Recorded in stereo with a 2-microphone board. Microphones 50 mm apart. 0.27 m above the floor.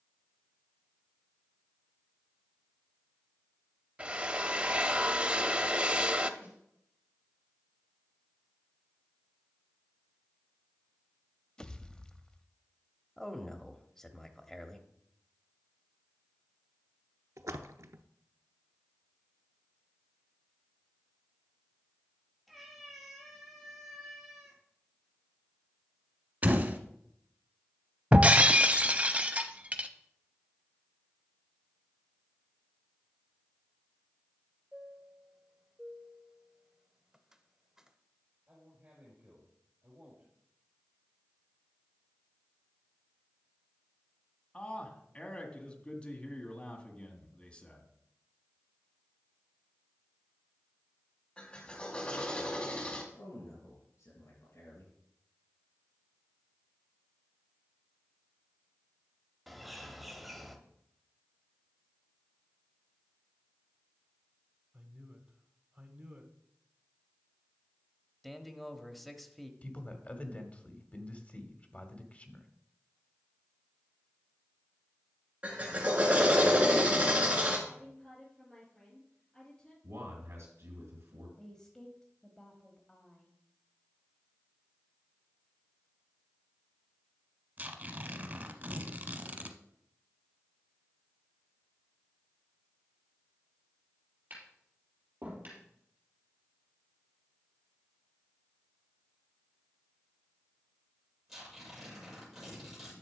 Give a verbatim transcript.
Oh, no, said Michael airily. I won't have him killed. I won't. Ah, Eric, it is good to hear your laugh again, they said. Oh, no, said Michael airily. I knew it. I knew it. Standing over six feet. People have evidently been deceived by the dictionary. Having parted from my friend, I determined one has to do with a fort. They escaped the baffled eye.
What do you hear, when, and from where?
4.0 s a drill: 25° right (ahead or behind), 0.6 m
6.4 s a snare drum: 35° right (ahead or behind), 3.5 m
11.6 s a pop: 20° left (ahead or behind), 0.5 m
13.2 s a man speaking: 10° left (ahead or behind), 0.9 m
17.4 s a splash: 85° right, 0.7 m
22.5 s a cat meowing: centre (ahead or behind), 3.5 m
26.4 s a door slam: 40° right (ahead or behind), 1.1 m
28.1 s breaking glass: 25° right (ahead or behind), 0.6 m
34.7 s a chime: 10° right (ahead or behind), 0.8 m
38.5 s a man speaking: 30° right (ahead or behind), 4.5 m
44.5 s a man speaking: 25° left (ahead or behind), 1.7 m
51.4 s a drill: 20° left (ahead or behind), 1.7 m
53.1 s a man speaking: 80° left, 6.5 m
59.5 s a bird: centre (ahead or behind), 1.1 m
64.7 s a man speaking: 25° right (ahead or behind), 1.0 m
68.2 s a man speaking: centre (ahead or behind), 1.0 m
69.6 s a man speaking: 30° left (ahead or behind), 1.2 m
75.4 s a drill: 25° right (ahead or behind), 2 m
77.7 s a woman speaking: 15° left (ahead or behind), 5 m
79.8 s a man speaking: 55° right (ahead or behind), 2.5 m
81.4 s a woman speaking: 15° left (ahead or behind), 1.1 m
87.6 s tearing paper: 35° right (ahead or behind), 0.9 m
94.3 s tapping: 35° right (ahead or behind), 4 m
101.3 s tearing paper: 5° right (ahead or behind), 5.5 m